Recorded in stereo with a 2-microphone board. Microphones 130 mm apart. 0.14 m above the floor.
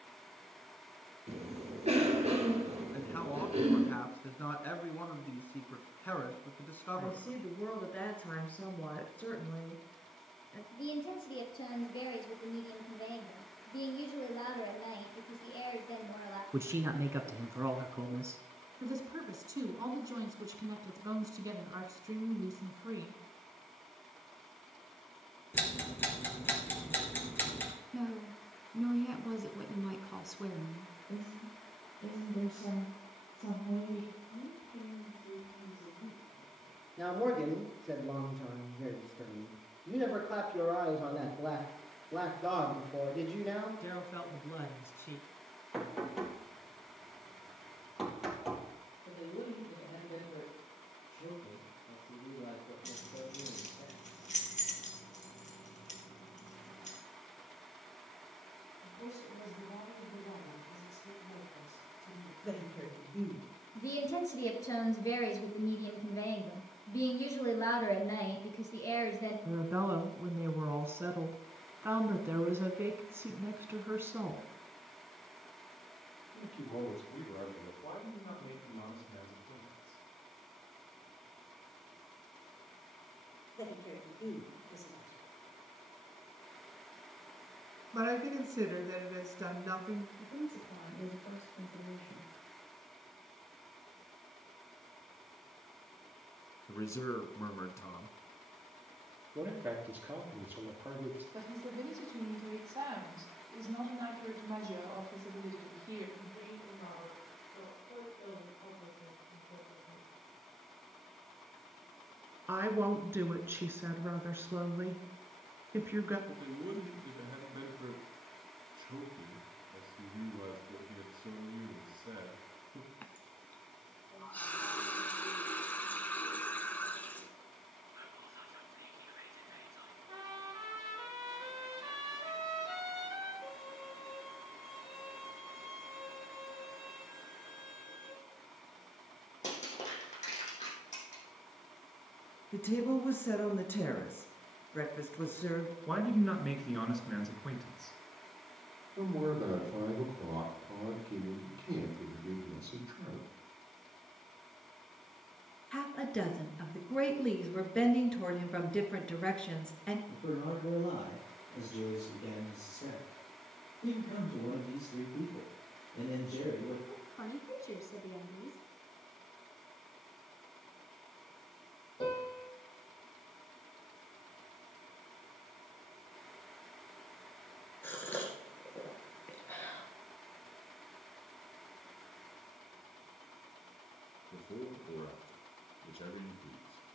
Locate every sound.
1.3 s a cough: 60° right (ahead or behind), 3 m
2.9 s a man speaking: 15° left (ahead or behind), 1.2 m
7.0 s a woman speaking: 10° left (ahead or behind), 1.6 m
10.7 s a woman speaking: 40° left (ahead or behind), 3 m
16.5 s a man speaking: 20° right (ahead or behind), 1.1 m
18.8 s a woman speaking: 30° right (ahead or behind), 1.3 m
25.5 s ticking: 15° left (ahead or behind), 1.8 m
27.9 s a woman speaking: centre (ahead or behind), 1.2 m
31.1 s a woman speaking: 55° left (ahead or behind), 3.5 m
34.3 s a woman speaking: 75° left (ahead or behind), 5 m
37.0 s a man speaking: centre (ahead or behind), 3.5 m
43.8 s a man speaking: 20° left (ahead or behind), 1.2 m
45.7 s knocking: centre (ahead or behind), 3 m
49.1 s a man speaking: 70° left (ahead or behind), 4.5 m
52.9 s keys jangling: 70° left (ahead or behind), 2.5 m
58.8 s a woman speaking: 60° left (ahead or behind), 7 m
62.4 s a woman speaking: 5° left (ahead or behind), 5 m
63.8 s a woman speaking: 25° left (ahead or behind), 2 m
69.5 s a woman speaking: 20° right (ahead or behind), 1.3 m
76.3 s a man speaking: 55° left (ahead or behind), 4 m
77.8 s a man speaking: 50° left (ahead or behind), 6 m
83.6 s a woman speaking: 25° left (ahead or behind), 4.5 m
87.9 s a woman speaking: 25° right (ahead or behind), 1.7 m
90.2 s a woman speaking: 65° left (ahead or behind), 5.5 m
96.7 s a man speaking: 25° left (ahead or behind), 1.1 m
99.3 s a man speaking: 15° right (ahead or behind), 3 m
101.3 s a woman speaking: 30° right (ahead or behind), 5 m
106.2 s a woman speaking: 55° left (ahead or behind), 6 m
112.5 s a woman speaking: 20° right (ahead or behind), 1.4 m
116.3 s a man speaking: 35° right (ahead or behind), 2 m
123.0 s a running tap: 15° left (ahead or behind), 0.7 m
127.9 s whispering: 25° right (ahead or behind), 2.5 m
130.1 s a trumpet: 40° right (ahead or behind), 4 m
133.4 s a violin: 55° left (ahead or behind), 4.5 m
139.4 s crushing: 70° left (ahead or behind), 4.5 m
142.5 s a woman speaking: 15° left (ahead or behind), 1.9 m
145.9 s a man speaking: centre (ahead or behind), 1.7 m
149.0 s a man speaking: 30° right (ahead or behind), 5 m
155.7 s a woman speaking: 5° left (ahead or behind), 2 m
160.1 s a man speaking: 60° left (ahead or behind), 7 m
166.9 s a woman speaking: 25° left (ahead or behind), 1.2 m
172.0 s a piano: 45° left (ahead or behind), 4.5 m
177.8 s a gasp: 15° left (ahead or behind), 1.9 m
184.3 s a man speaking: 50° left (ahead or behind), 1.9 m